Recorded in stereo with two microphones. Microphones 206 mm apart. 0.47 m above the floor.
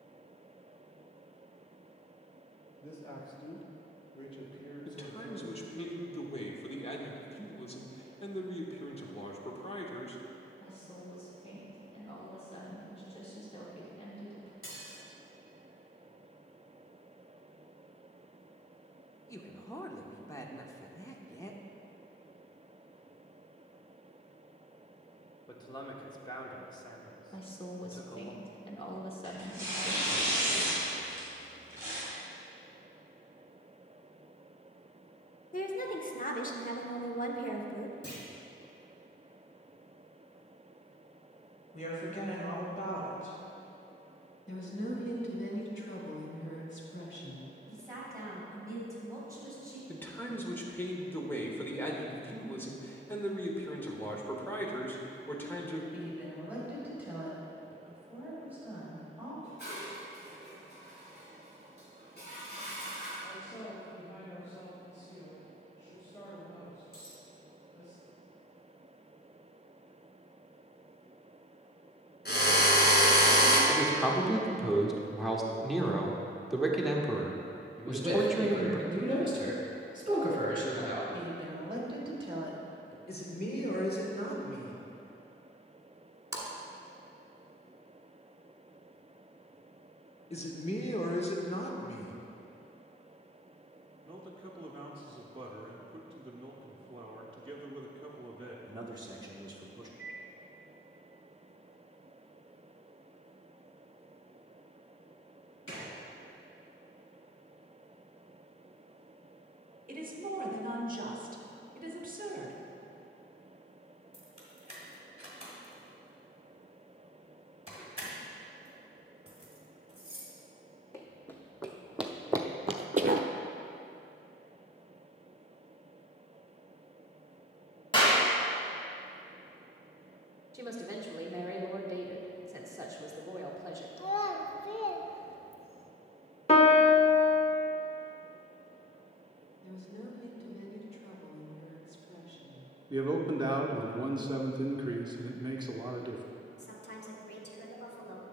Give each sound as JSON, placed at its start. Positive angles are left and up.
{"t": 2.8, "sound": "a man speaking", "side_deg": 10, "distance_m": 1.1}
{"t": 4.8, "sound": "a man speaking", "side_deg": 30, "distance_m": 0.9}
{"t": 10.6, "sound": "a woman speaking", "side_deg": 30, "distance_m": 3.0}
{"t": 14.6, "sound": "dishes clattering", "side_deg": 70, "distance_m": 2.5}
{"t": 19.3, "sound": "a man speaking", "side_deg": 15, "distance_m": 0.7}
{"t": 25.5, "sound": "a man speaking", "side_deg": 20, "distance_m": 0.8}
{"t": 27.3, "sound": "a woman speaking", "side_deg": 25, "distance_m": 0.9}
{"t": 29.2, "sound": "tearing paper", "side_deg": -15, "distance_m": 3.0}
{"t": 35.5, "sound": "a woman speaking", "side_deg": 40, "distance_m": 0.9}
{"t": 38.0, "sound": "a clunk", "side_deg": 65, "distance_m": 2.5}
{"t": 41.7, "sound": "a woman speaking", "side_deg": 35, "distance_m": 2.5}
{"t": 44.5, "sound": "a woman speaking", "side_deg": 65, "distance_m": 1.9}
{"t": 47.7, "sound": "a woman speaking", "side_deg": -15, "distance_m": 3.0}
{"t": 49.9, "sound": "a man speaking", "side_deg": 10, "distance_m": 1.1}
{"t": 55.9, "sound": "a woman speaking", "side_deg": -10, "distance_m": 2.5}
{"t": 59.4, "sound": "dishes clattering", "side_deg": 55, "distance_m": 2.5}
{"t": 63.2, "sound": "a woman speaking", "side_deg": 15, "distance_m": 2.0}
{"t": 66.9, "sound": "a dropped coin", "side_deg": 50, "distance_m": 2.5}
{"t": 72.2, "sound": "a drill", "side_deg": 55, "distance_m": 2.0}
{"t": 73.7, "sound": "a man speaking", "side_deg": 0, "distance_m": 0.9}
{"t": 77.8, "sound": "a man speaking", "side_deg": -25, "distance_m": 3.0}
{"t": 81.1, "sound": "a woman speaking", "side_deg": -25, "distance_m": 1.6}
{"t": 83.1, "sound": "a man speaking", "side_deg": 50, "distance_m": 1.5}
{"t": 86.3, "sound": "a splash", "side_deg": -15, "distance_m": 1.5}
{"t": 90.3, "sound": "a man speaking", "side_deg": 30, "distance_m": 0.9}
{"t": 94.0, "sound": "a man speaking", "side_deg": -25, "distance_m": 0.8}
{"t": 98.7, "sound": "a man speaking", "side_deg": -20, "distance_m": 0.8}
{"t": 100.0, "sound": "a microwave", "side_deg": 45, "distance_m": 1.1}
{"t": 105.7, "sound": "a gunshot", "side_deg": 75, "distance_m": 2.0}
{"t": 109.9, "sound": "a woman speaking", "side_deg": -40, "distance_m": 1.1}
{"t": 114.1, "sound": "keys jangling", "side_deg": -30, "distance_m": 1.7}
{"t": 120.9, "sound": "running footsteps", "side_deg": 15, "distance_m": 1.2}
{"t": 127.9, "sound": "a clap", "side_deg": 25, "distance_m": 2.5}
{"t": 130.5, "sound": "a woman speaking", "side_deg": -15, "distance_m": 1.1}
{"t": 134.0, "sound": "a child speaking", "side_deg": 30, "distance_m": 0.7}
{"t": 136.5, "sound": "a piano", "side_deg": 30, "distance_m": 0.6}
{"t": 139.6, "sound": "a woman speaking", "side_deg": 30, "distance_m": 1.4}
{"t": 142.9, "sound": "a man speaking", "side_deg": -20, "distance_m": 0.7}
{"t": 146.6, "sound": "a woman speaking", "side_deg": 55, "distance_m": 1.3}